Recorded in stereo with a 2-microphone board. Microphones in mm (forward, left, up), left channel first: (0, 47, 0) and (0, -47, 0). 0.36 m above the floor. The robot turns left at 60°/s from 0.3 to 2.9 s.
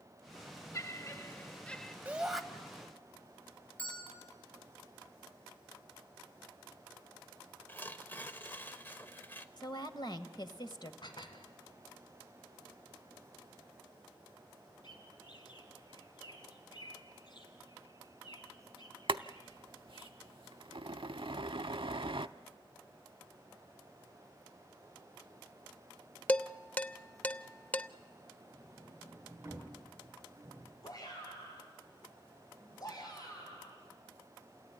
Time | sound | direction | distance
0.7 | laughter | 25° left (ahead or behind) | 1.4 m
2.0 | a shout | 15° right (ahead or behind) | 1.8 m
3.8 | a bell | 15° left (ahead or behind) | 3 m
7.7 | tearing paper | 20° left (ahead or behind) | 1.2 m
9.6 | a woman speaking | 50° left (ahead or behind) | 1.4 m
11.0 | dishes clattering | 55° left (ahead or behind) | 2.0 m
14.8 | a bird | 55° left (ahead or behind) | 1.9 m
19.1 | boiling | 70° right (ahead or behind) | 0.6 m
26.3 | dishes clattering | 15° left (ahead or behind) | 0.5 m
28.5 | a sliding door | 30° right (ahead or behind) | 9 m
30.8 | a shout | 40° left (ahead or behind) | 3.5 m